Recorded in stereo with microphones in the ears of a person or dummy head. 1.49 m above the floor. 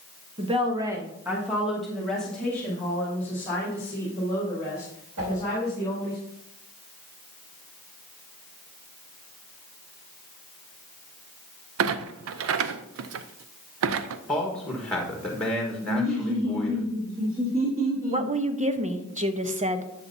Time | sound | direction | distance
0.4 | a woman speaking | 25° right (ahead or behind) | 0.9 m
5.2 | a whoosh | 70° right (ahead or behind) | 2.5 m
11.8 | a clunk | 75° right (ahead or behind) | 0.6 m
14.3 | a man speaking | 5° left (ahead or behind) | 1.5 m
15.9 | laughter | 35° right (ahead or behind) | 2.5 m
18.1 | a woman speaking | 30° right (ahead or behind) | 0.8 m